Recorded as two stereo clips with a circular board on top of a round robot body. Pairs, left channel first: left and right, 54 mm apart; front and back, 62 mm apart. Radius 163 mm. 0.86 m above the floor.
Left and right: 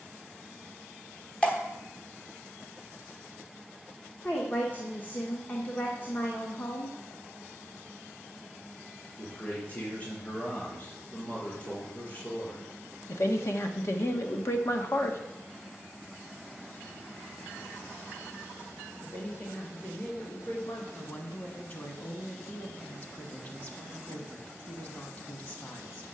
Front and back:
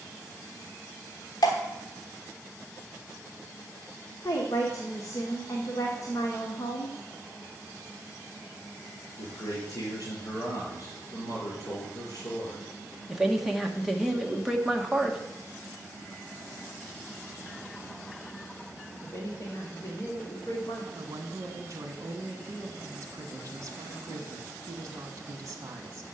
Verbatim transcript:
I'd like to resume and direct my own home. With great tears in her eyes, the mother told her story. If anything happened to him, it would break my heart. If anything happened to him, it would break my heart. The one who had enjoyed only a few of God's privileges had the hope he was not to be despised.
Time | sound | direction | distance
1.4 | dripping | 20° left | 1.0 m
4.2 | a woman speaking | 35° left | 1.4 m
9.2 | a man speaking | 30° left | 4 m
13.1 | a man speaking | 95° left | 1.4 m
19.0 | a man speaking | 50° left | 3 m
20.9 | a woman speaking | 145° left | 1.7 m